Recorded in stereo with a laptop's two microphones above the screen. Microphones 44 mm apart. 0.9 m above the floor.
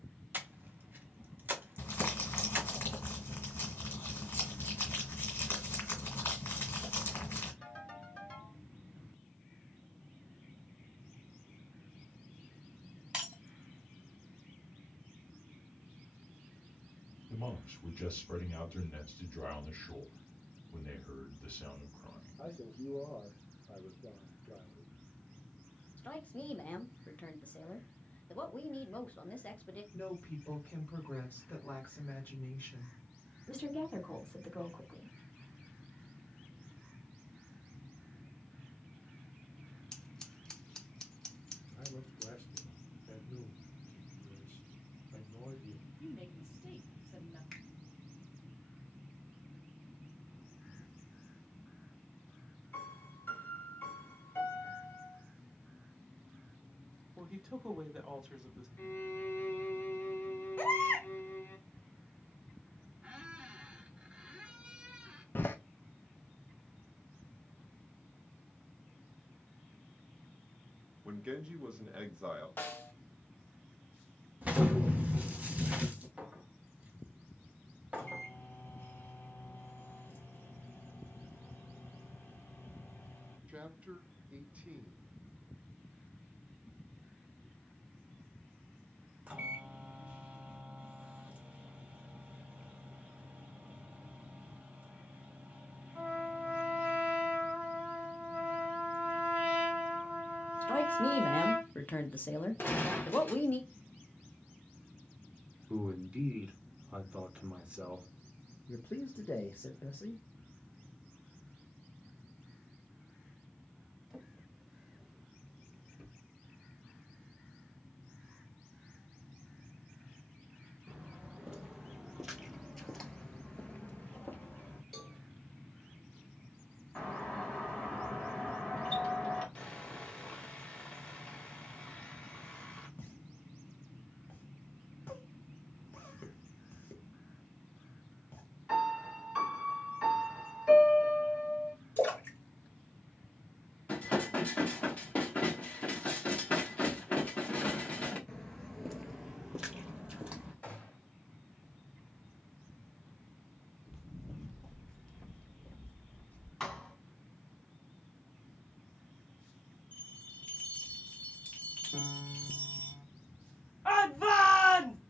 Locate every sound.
0.3 s breathing: 50° right (ahead or behind), 0.6 m
1.8 s crumpling: 60° left (ahead or behind), 1.7 m
7.6 s a ringtone: 15° left (ahead or behind), 2.0 m
13.1 s breaking glass: 20° right (ahead or behind), 1.9 m
17.3 s a man speaking: 25° left (ahead or behind), 2.5 m
22.4 s a man speaking: 35° left (ahead or behind), 0.9 m
26.0 s a woman speaking: 35° left (ahead or behind), 0.7 m
29.9 s a woman speaking: 40° left (ahead or behind), 1.7 m
33.5 s a woman speaking: 15° left (ahead or behind), 2 m
39.9 s scissors: 15° left (ahead or behind), 0.8 m
41.6 s a man speaking: 35° left (ahead or behind), 0.9 m
46.0 s a woman speaking: 10° right (ahead or behind), 2 m
47.5 s a finger snap: centre (ahead or behind), 1.8 m
52.7 s a piano: 55° left (ahead or behind), 1.1 m
57.2 s a woman speaking: 15° right (ahead or behind), 1.2 m
58.8 s a violin: 60° left (ahead or behind), 0.7 m
60.6 s a baby crying: 50° left (ahead or behind), 1.1 m
63.0 s a squeak: 25° right (ahead or behind), 0.5 m
65.3 s a door slam: 50° left (ahead or behind), 0.6 m
71.0 s a man speaking: 25° right (ahead or behind), 0.6 m
72.6 s a snare drum: 50° left (ahead or behind), 0.6 m
74.4 s an explosion: 35° right (ahead or behind), 1.4 m
76.2 s a clink: 35° right (ahead or behind), 1.3 m
77.9 s a microwave: 70° left (ahead or behind), 1.6 m
83.5 s a man speaking: 30° right (ahead or behind), 0.7 m
89.3 s a microwave: 35° right (ahead or behind), 1.0 m
96.0 s a trumpet: 35° right (ahead or behind), 1.1 m
100.6 s a woman speaking: 45° left (ahead or behind), 0.6 m
102.6 s a gunshot: 60° left (ahead or behind), 0.8 m
105.7 s a man speaking: 30° right (ahead or behind), 1.8 m
108.7 s a man speaking: 50° left (ahead or behind), 0.5 m
114.1 s a drawer: 10° right (ahead or behind), 1.0 m
120.9 s footsteps: 25° right (ahead or behind), 2 m; by 124.8 s 55° left (ahead or behind), 1.4 m
124.9 s a cowbell: 5° left (ahead or behind), 1.4 m
127.0 s a doorbell: 25° left (ahead or behind), 1.4 m
129.6 s sawing: 30° left (ahead or behind), 0.9 m
133.0 s a pop: 50° left (ahead or behind), 0.7 m
138.7 s a piano: 20° right (ahead or behind), 1.7 m
142.0 s a splash: 50° left (ahead or behind), 1.2 m
143.9 s dishes clattering: 30° left (ahead or behind), 1.1 m
148.3 s footsteps: 15° left (ahead or behind), 0.9 m; by 150.5 s 30° right (ahead or behind), 1.9 m
150.6 s a gunshot: 25° left (ahead or behind), 2 m
153.9 s footsteps: 10° right (ahead or behind), 1.3 m; by 156.5 s 45° left (ahead or behind), 1.2 m
156.6 s a thud: 10° left (ahead or behind), 1.4 m
159.9 s a bell: 35° left (ahead or behind), 0.9 m
161.9 s a piano: 40° right (ahead or behind), 0.9 m
163.8 s a shout: 20° left (ahead or behind), 1.5 m